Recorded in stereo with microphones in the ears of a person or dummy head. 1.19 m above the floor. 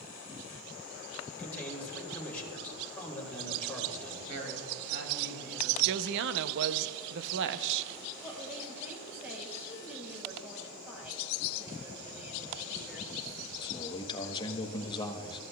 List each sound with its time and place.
1.3 s a man speaking: 10° left (ahead or behind), 3.5 m
4.3 s a man speaking: 60° right (ahead or behind), 3.5 m
5.8 s a woman speaking: 65° right (ahead or behind), 0.6 m
8.2 s a woman speaking: 5° right (ahead or behind), 5 m
13.6 s a man speaking: 25° left (ahead or behind), 1.0 m